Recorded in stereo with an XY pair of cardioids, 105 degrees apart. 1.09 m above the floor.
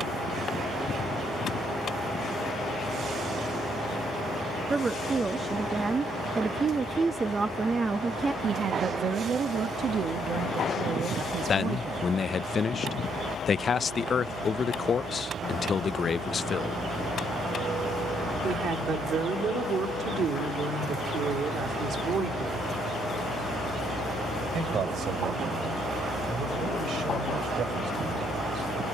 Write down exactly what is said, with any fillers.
Herbert Field should again, but if he refuses offer now, he can't. He had but very little work to do during that period of his Then, boyhood. When they had finished, they cast the earth over the corpse until the grave was filled. He had but very little work to do during the period of his boyhood. Think about it so much.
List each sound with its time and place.
4.7 s a woman speaking: 30° right, 0.7 m
8.4 s a woman speaking: 55° right, 1.3 m
11.5 s a man speaking: 40° left, 0.6 m
18.4 s a woman speaking: 60° right, 4 m
24.5 s a man speaking: 65° right, 6 m